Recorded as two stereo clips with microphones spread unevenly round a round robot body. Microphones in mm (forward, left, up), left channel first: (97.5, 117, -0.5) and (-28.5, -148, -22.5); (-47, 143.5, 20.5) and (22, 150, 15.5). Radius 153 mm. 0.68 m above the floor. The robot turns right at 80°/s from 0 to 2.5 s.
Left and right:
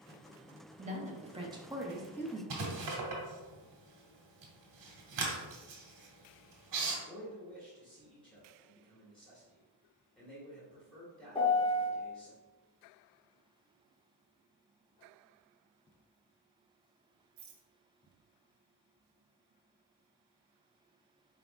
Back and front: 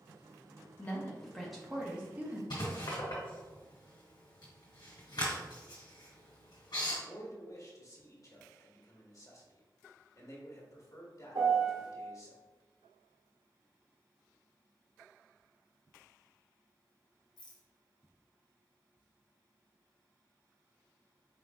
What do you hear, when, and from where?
0.8 s a woman speaking: 130° right, 0.7 m; by 2.4 s straight ahead, 0.7 m
2.5 s writing: 145° right, 1.5 m
7.0 s a man speaking: 155° left, 1.8 m
11.3 s a piano: 10° right, 0.9 m
17.4 s a rattle: 165° right, 0.9 m